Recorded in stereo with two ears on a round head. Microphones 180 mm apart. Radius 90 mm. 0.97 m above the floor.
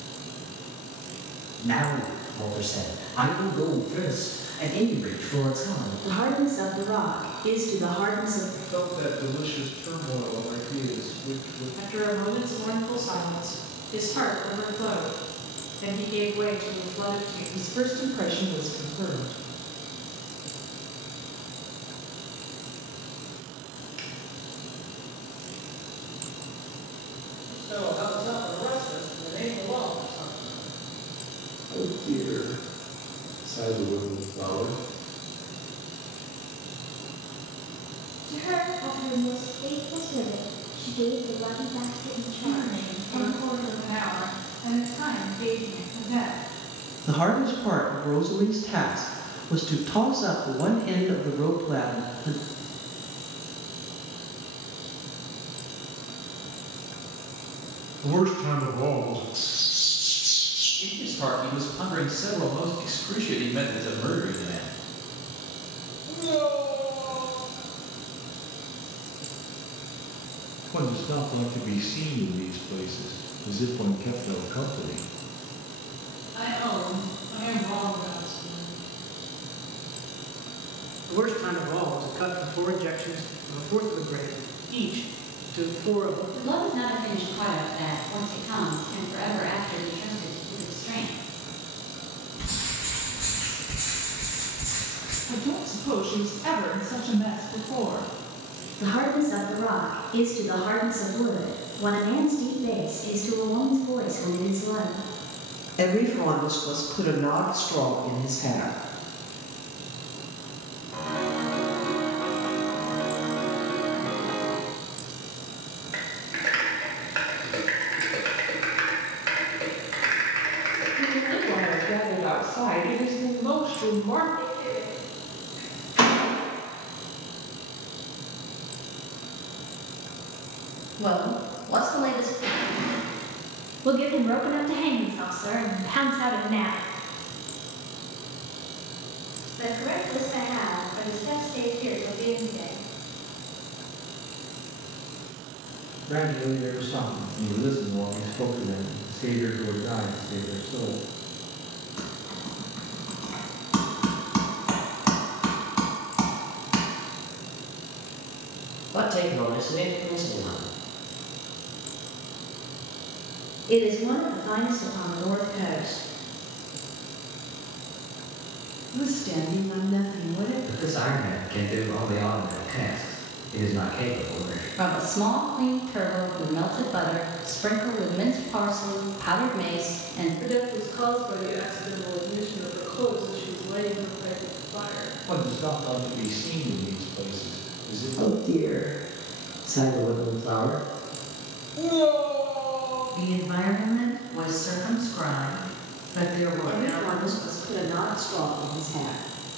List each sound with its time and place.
1.6 s a man speaking: 85° left, 2.0 m
6.0 s a woman speaking: 65° right (ahead or behind), 0.6 m
8.5 s a man speaking: 30° left (ahead or behind), 0.7 m
11.8 s a woman speaking: 65° left (ahead or behind), 1.0 m
17.5 s a woman speaking: 20° right (ahead or behind), 0.6 m
24.0 s a finger snap: 35° right (ahead or behind), 0.6 m
27.5 s a man speaking: 25° left (ahead or behind), 1.7 m
31.7 s a man speaking: 45° left (ahead or behind), 1.9 m
38.3 s a woman speaking: 35° left (ahead or behind), 1.6 m
42.4 s a woman speaking: 20° left (ahead or behind), 1.8 m
47.1 s a woman speaking: 5° left (ahead or behind), 0.7 m
58.0 s a man speaking: 40° right (ahead or behind), 0.7 m
59.3 s a bird: 75° left (ahead or behind), 1.1 m
60.8 s a man speaking: 5° left (ahead or behind), 0.8 m
66.1 s a man speaking: 55° left (ahead or behind), 0.7 m
70.7 s a man speaking: 45° left (ahead or behind), 0.5 m
76.3 s a woman speaking: 55° left (ahead or behind), 1.7 m
81.1 s a man speaking: 70° right (ahead or behind), 0.6 m
86.3 s a woman speaking: 40° left (ahead or behind), 1.4 m
92.4 s writing: 50° left (ahead or behind), 1.4 m
95.3 s a woman speaking: centre (ahead or behind), 1.4 m
98.8 s a woman speaking: 55° left (ahead or behind), 0.9 m
105.8 s a woman speaking: 35° left (ahead or behind), 0.7 m
110.9 s a piano: 5° left (ahead or behind), 0.5 m
115.9 s typing on a keyboard: 15° right (ahead or behind), 0.6 m
121.0 s a woman speaking: 35° left (ahead or behind), 1.1 m
124.4 s a door slam: 70° left (ahead or behind), 1.3 m
131.0 s a woman speaking: 45° left (ahead or behind), 1.0 m
132.4 s a zipper: 5° left (ahead or behind), 1.4 m
133.8 s a woman speaking: 30° right (ahead or behind), 0.5 m
139.6 s a woman speaking: 65° left (ahead or behind), 1.8 m
146.1 s a man speaking: 30° left (ahead or behind), 1.2 m
152.0 s typing on a keyboard: 15° left (ahead or behind), 1.2 m
158.9 s a man speaking: 35° left (ahead or behind), 0.9 m
163.7 s a woman speaking: 45° left (ahead or behind), 1.1 m
168.9 s a woman speaking: 25° left (ahead or behind), 0.7 m
170.6 s a man speaking: 10° left (ahead or behind), 1.6 m
174.8 s a woman speaking: centre (ahead or behind), 1.2 m
180.4 s a woman speaking: 30° left (ahead or behind), 0.9 m
185.3 s a man speaking: 60° left (ahead or behind), 1.5 m
188.2 s a man speaking: 20° left (ahead or behind), 1.2 m
191.8 s a man speaking: 15° left (ahead or behind), 0.5 m
193.1 s a woman speaking: 80° left, 1.5 m
196.7 s a woman speaking: 25° right (ahead or behind), 0.7 m